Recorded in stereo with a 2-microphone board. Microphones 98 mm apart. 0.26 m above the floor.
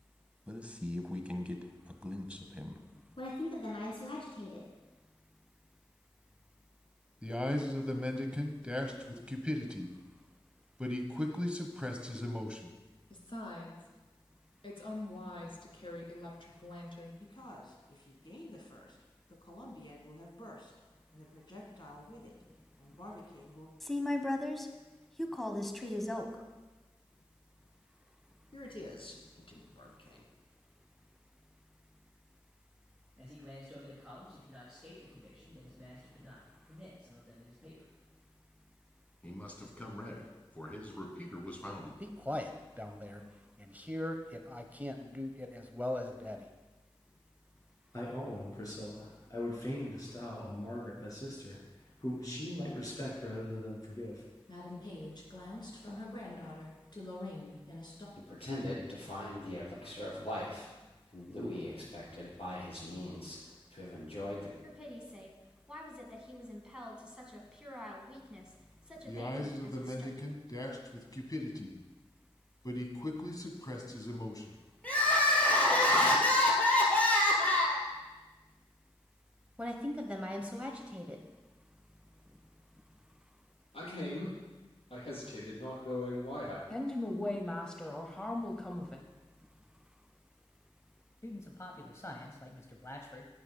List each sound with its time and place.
0.5 s a man speaking: 15° right (ahead or behind), 1.3 m
3.2 s a woman speaking: 65° left (ahead or behind), 2.5 m
7.2 s a man speaking: 10° right (ahead or behind), 1.1 m
13.1 s a woman speaking: 60° left (ahead or behind), 2.5 m
17.2 s a woman speaking: 50° left (ahead or behind), 2 m
23.8 s a woman speaking: centre (ahead or behind), 1.3 m
28.5 s a man speaking: 65° left (ahead or behind), 2.5 m
33.2 s a man speaking: 5° right (ahead or behind), 4 m
39.2 s a man speaking: 15° left (ahead or behind), 2 m
42.0 s a man speaking: 15° right (ahead or behind), 0.9 m
47.9 s a man speaking: 35° left (ahead or behind), 4.5 m
54.5 s a woman speaking: 50° left (ahead or behind), 3.5 m
58.2 s a man speaking: 80° left, 5.5 m
64.6 s a woman speaking: 10° right (ahead or behind), 2 m
69.1 s a man speaking: 40° left (ahead or behind), 1.8 m
74.8 s crying: 15° left (ahead or behind), 2 m
79.6 s a woman speaking: 15° right (ahead or behind), 0.9 m
83.7 s a man speaking: 75° left (ahead or behind), 6 m
86.7 s a woman speaking: 10° left (ahead or behind), 1.0 m
91.2 s a man speaking: 30° left (ahead or behind), 1.0 m